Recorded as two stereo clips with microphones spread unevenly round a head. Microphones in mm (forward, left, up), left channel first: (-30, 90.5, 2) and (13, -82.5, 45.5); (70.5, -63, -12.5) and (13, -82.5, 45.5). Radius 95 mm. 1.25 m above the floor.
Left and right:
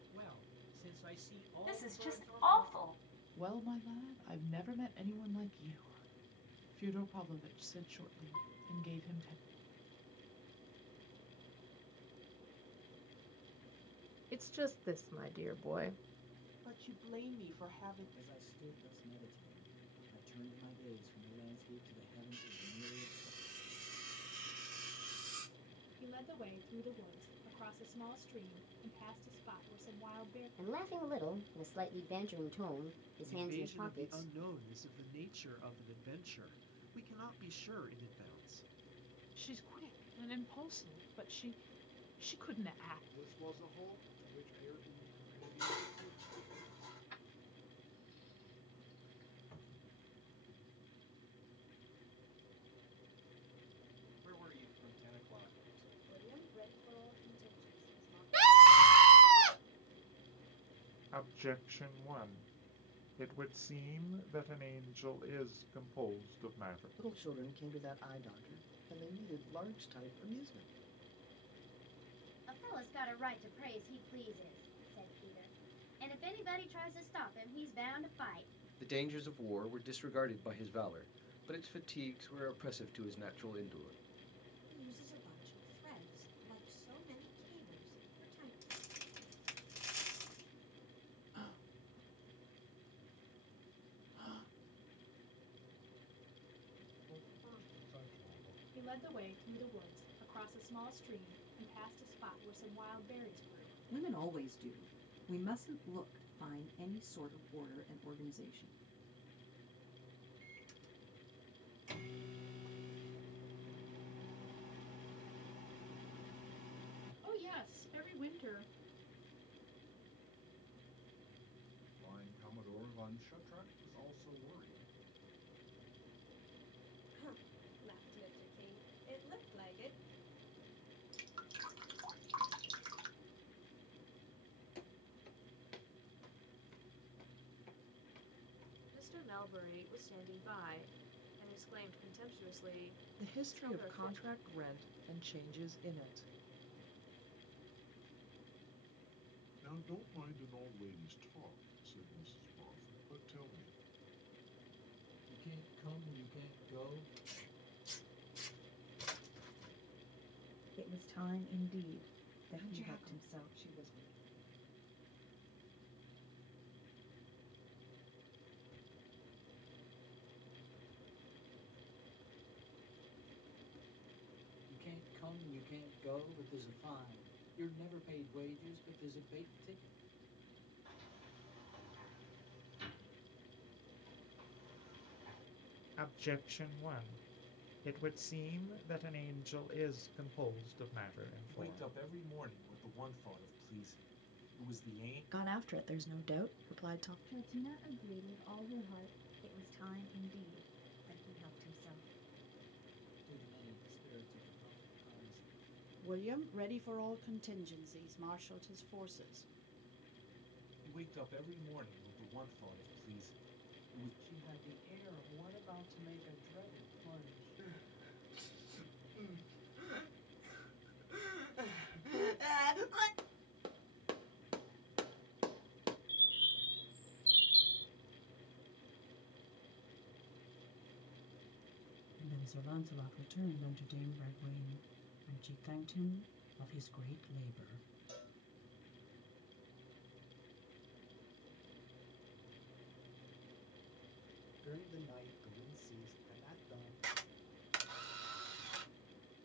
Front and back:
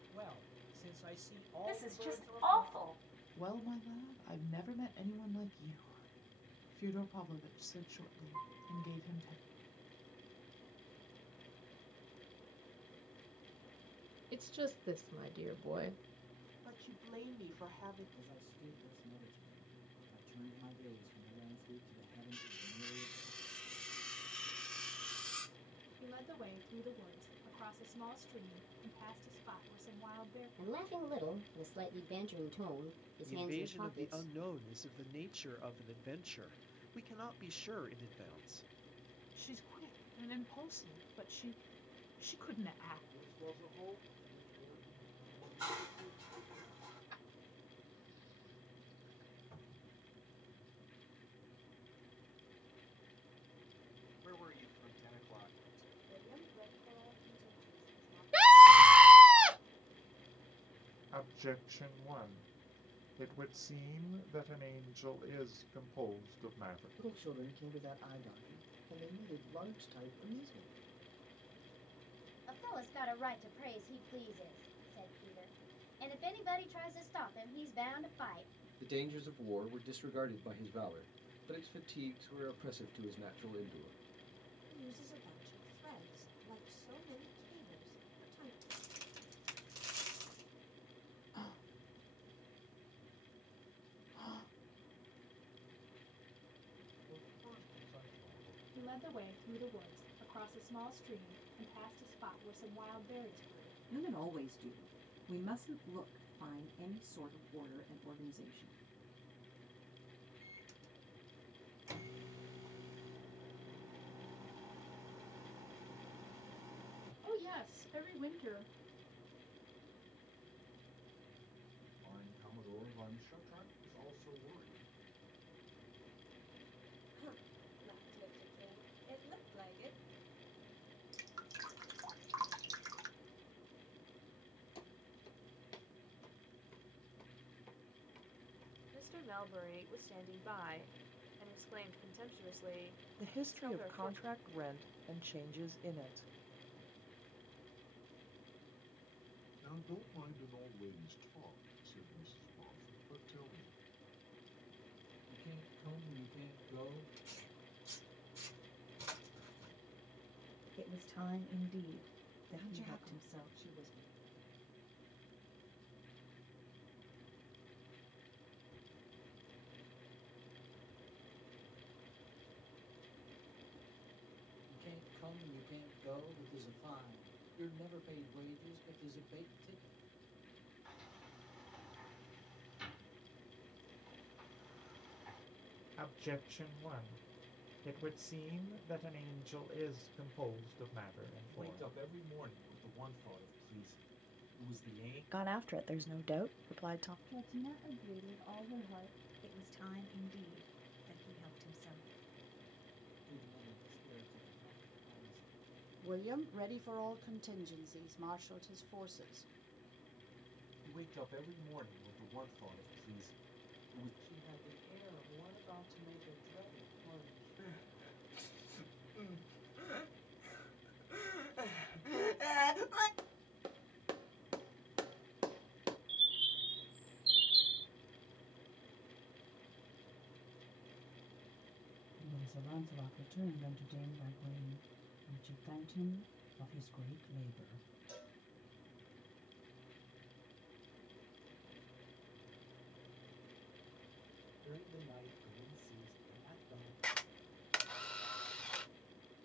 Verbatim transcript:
This is just awful. Well, my lad, I've never met anyone like you, Fyodor Pavlovich said shortly, and gave him ten. It's just this, my dear boy. But you blame me for having... As I stood thus meditating, I turned my gaze from the landscape to the heavens of the nearly obscure. He led the way through the woods, across a small stream, and past a spot where some wild bear... And laughing a little, in a slightly bantering tone, his the hands in his pockets... The invasion of the unknown is of the nature of an adventure. We cannot be sure in advance. She's quick and impulsive, but she... she couldn't act. This was a hope which Where were you from ten o'clock until... William Redfall Objection one. It would seem that an angel is composed of matter. Little children came to that eye doctor, and they needed large-type amusement. A fellow's got a right to praise he pleases, said Peter. And if anybody tries to stop him, he's bound to fight. The dangers of war were disregarded by his valor, but its fatigues were oppressive to his natural endure. He uses a bunch of threads, like so many cables, for typing. He led the way through the woods, across a small stream, and past a spot where some wild berries grew. Women always do. We mustn't look to find any sort of order and organization. Oh yes, every winter. Flying Commodore von Schuttrak is also worried. Huh, laughed Mister King. It looked like it. Mister Melbury was standing by and exclaimed contemptuously, "The history of contract rent and changes in it." Now don't mind an old lady's talk, said Missus Barfoot, but tell me. You can't come and you can't go. It was time indeed that he helped himself, she whispered. You can't come and you can't go, but there's a fine. You're never paid wages, but there's a baked ticket. Objection one. It would seem that an angel is composed of matter and form. Wake up every morning with the one thought of pleasing. It was the aim. Gone after it, there's no doubt, replied Tom. Georgina agreed with all her heart. It was time indeed that he helped himself. To the many spirits of the common cause. William, ready for all contingencies, marshaled his forces. He waked up every morning with the one thought of pleasing. It was. She had the air of one about to make a dreaded plunge. And then Sir Lancelot returned unto Dame Bragwaine, and she thanked him of his great labour. During the night the wind ceased, and at dawn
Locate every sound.
0.1 s a man speaking: 110° right, 1.0 m
1.7 s a woman speaking: 175° left, 1.8 m
3.4 s a woman speaking: 10° left, 1.1 m
8.3 s a piano: 165° left, 1.0 m
14.3 s a woman speaking: 160° right, 0.5 m
16.6 s a woman speaking: 145° right, 1.0 m
18.1 s a man speaking: 165° left, 1.8 m
22.3 s cutlery clinking: 95° right, 0.8 m
26.0 s a woman speaking: 135° right, 1.8 m
30.6 s a woman speaking: 165° right, 0.7 m
33.2 s a man speaking: 80° right, 0.6 m
39.4 s a woman speaking: 25° left, 0.5 m
43.1 s a man speaking: 140° left, 0.8 m
45.4 s dishes clattering: straight behind, 2.5 m
47.1 s keys jangling: 155° right, 2.5 m
49.5 s a cupboard door: 175° right, 2.5 m
54.2 s a man speaking: 15° right, 1.1 m
56.0 s a woman speaking: 170° right, 2 m
58.3 s a scream: 70° right, 0.8 m
61.1 s a man speaking: 155° right, 0.7 m
67.0 s a man speaking: 165° right, 1.0 m
72.5 s a woman speaking: 20° left, 1.1 m
78.8 s a man speaking: 170° right, 0.8 m
84.7 s a woman speaking: 140° right, 1.9 m
88.6 s a crack: 155° right, 2.5 m
91.3 s a gasp: 25° right, 1.4 m
97.1 s a man speaking: 155° right, 2.5 m
98.8 s a woman speaking: 145° right, 2 m
103.9 s a woman speaking: 175° left, 2 m
110.4 s a microwave: 125° right, 1.1 m
117.2 s a woman speaking: 140° right, 2 m
122.0 s a man speaking: 150° right, 1.4 m
127.1 s a woman speaking: 175° right, 1.8 m
131.1 s dripping: 140° right, 0.6 m
134.8 s footsteps: straight ahead, 1.3 m; by 138.7 s 150° right, 2 m
138.9 s a woman speaking: 95° right, 0.8 m
143.2 s a woman speaking: 105° right, 0.6 m
149.6 s a man speaking: 10° left, 1.1 m
155.3 s a man speaking: 165° left, 1.7 m
157.2 s tearing paper: 160° right, 2.5 m
160.8 s a woman speaking: 155° right, 0.8 m
162.6 s a woman speaking: 140° right, 2 m
168.7 s tapping: 170° right, 2.0 m
174.7 s a man speaking: 155° right, 2 m
180.8 s a sliding door: 125° right, 1.1 m
186.0 s a man speaking: 90° left, 0.8 m
191.5 s a man speaking: 175° left, 1.7 m
195.3 s a woman speaking: 105° right, 0.6 m
197.3 s a woman speaking: 170° left, 1.9 m
199.4 s a woman speaking: 15° left, 0.6 m
203.3 s a man speaking: 170° left, 1.8 m
206.0 s a woman speaking: 135° right, 0.7 m
210.8 s a man speaking: 135° right, 1.8 m
214.2 s a woman speaking: 150° right, 2.5 m
217.6 s crying: 10° right, 1.3 m
223.2 s a clap: 145° right, 0.8 m
226.1 s a bird: 160° right, 0.6 m
232.2 s a woman speaking: 90° left, 0.8 m
238.1 s a cowbell: 130° right, 1.6 m
244.6 s a man speaking: 170° left, 1.2 m
247.0 s a camera shutter: 45° right, 0.8 m